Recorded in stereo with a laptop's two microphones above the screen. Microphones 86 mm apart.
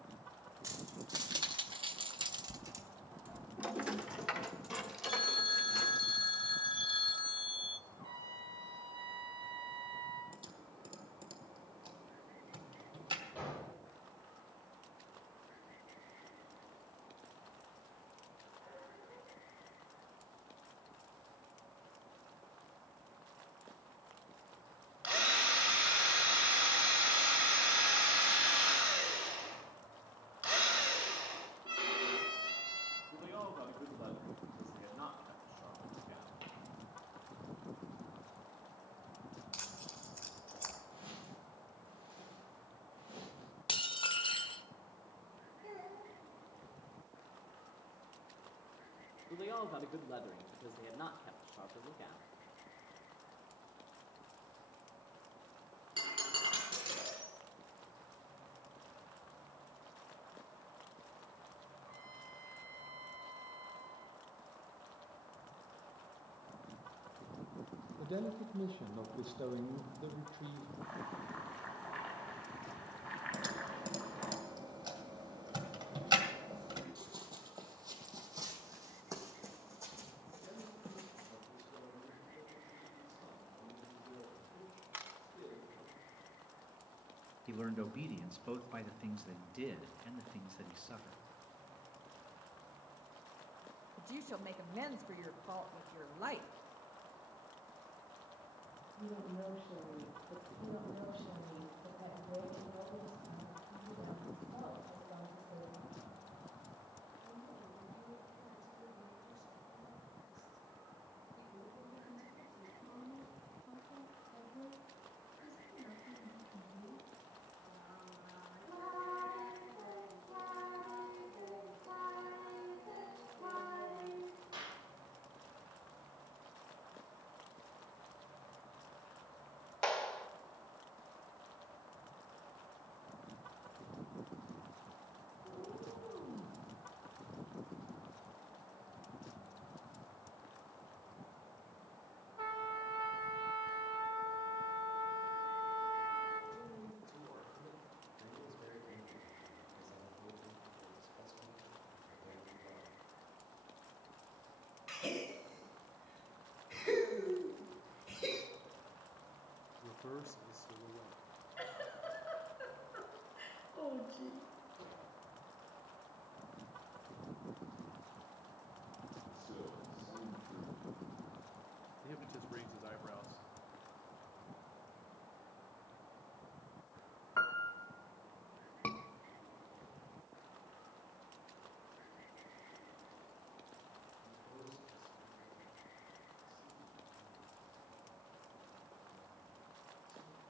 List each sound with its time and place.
0.6 s keys jangling: 40° right (ahead or behind), 1.3 m; by 5.9 s centre (ahead or behind), 3.5 m
5.0 s a phone ringing: 85° left, 0.7 m
7.9 s a trumpet: 60° right (ahead or behind), 7 m
10.3 s typing on a keyboard: 75° right (ahead or behind), 1.2 m
13.3 s a gunshot: 15° right (ahead or behind), 8 m
18.6 s a squeak: 25° right (ahead or behind), 2 m
25.0 s a drill: 20° right (ahead or behind), 2.5 m
31.6 s a violin: 65° right (ahead or behind), 1.8 m
33.1 s a man speaking: 35° right (ahead or behind), 1.6 m
36.4 s tapping: 70° right (ahead or behind), 3.5 m
39.5 s tearing paper: 15° left (ahead or behind), 2.5 m
40.9 s footsteps: 75° right (ahead or behind), 4 m; by 43.5 s 70° right (ahead or behind), 5.5 m
43.7 s dishes clattering: 80° left, 0.6 m
45.6 s a child speaking: 75° right (ahead or behind), 1.8 m
49.3 s a man speaking: 25° left (ahead or behind), 0.9 m
56.0 s breaking glass: 80° right, 5.5 m
61.8 s a trumpet: 25° right (ahead or behind), 3 m
68.0 s a man speaking: 65° right (ahead or behind), 0.7 m
70.8 s boiling: 10° right (ahead or behind), 5.5 m
73.3 s typing on a keyboard: 60° right (ahead or behind), 1.8 m
77.0 s running footsteps: 55° right (ahead or behind), 1.6 m; by 81.3 s 30° right (ahead or behind), 4 m
80.3 s a man speaking: 35° right (ahead or behind), 7.5 m
84.9 s a camera shutter: 25° right (ahead or behind), 0.9 m
87.5 s a man speaking: 10° right (ahead or behind), 0.7 m
94.0 s a woman speaking: 30° right (ahead or behind), 1.2 m
99.0 s a woman speaking: 15° right (ahead or behind), 1.5 m
100.6 s a woman speaking: 70° right (ahead or behind), 5 m
107.2 s a woman speaking: 45° right (ahead or behind), 4.5 m
112.8 s a woman speaking: 15° left (ahead or behind), 2.5 m
117.6 s singing: 50° right (ahead or behind), 5.5 m
124.5 s a clap: 60° right (ahead or behind), 3.5 m
129.8 s a clap: 10° left (ahead or behind), 1.7 m
135.4 s a cat meowing: 65° right (ahead or behind), 2.5 m
142.4 s a trumpet: 65° right (ahead or behind), 2.5 m
146.5 s a man speaking: 45° right (ahead or behind), 3 m
148.2 s a man speaking: 50° right (ahead or behind), 5 m
154.9 s a gasp: 5° right (ahead or behind), 2.5 m
159.8 s a man speaking: 35° left (ahead or behind), 0.8 m
161.6 s a giggle: 15° left (ahead or behind), 2.5 m
164.8 s a gunshot: 70° right (ahead or behind), 6.5 m
169.2 s a man speaking: 35° right (ahead or behind), 2 m
172.0 s a man speaking: 25° left (ahead or behind), 0.8 m
177.4 s a piano: 35° left (ahead or behind), 0.6 m
178.8 s a scream: 20° left (ahead or behind), 0.9 m
184.2 s a man speaking: 60° right (ahead or behind), 8 m